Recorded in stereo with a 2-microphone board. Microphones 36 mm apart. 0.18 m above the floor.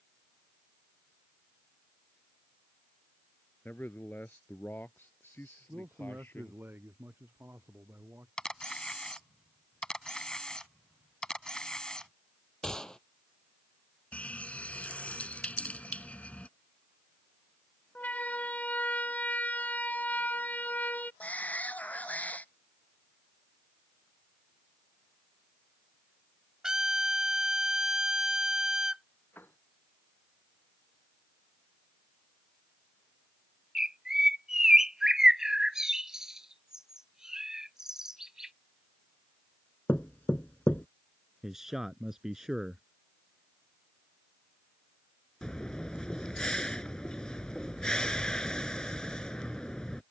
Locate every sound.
3.6 s a man speaking: 60° left (ahead or behind); by 6.6 s 70° left (ahead or behind)
5.7 s a man speaking: 80° right
8.4 s a camera shutter: 20° left (ahead or behind)
12.6 s a gunshot: 20° left (ahead or behind)
14.1 s a running tap: 40° left (ahead or behind)
17.9 s a siren: 45° left (ahead or behind); by 21.1 s 50° left (ahead or behind)
21.2 s a shout: 45° left (ahead or behind)
26.6 s a trumpet: 15° right (ahead or behind)
29.4 s a piano: 70° left (ahead or behind)
33.8 s a bird: 15° right (ahead or behind)
39.9 s knocking: 55° left (ahead or behind)
41.4 s a man speaking: 10° right (ahead or behind)
45.4 s breathing: 20° left (ahead or behind)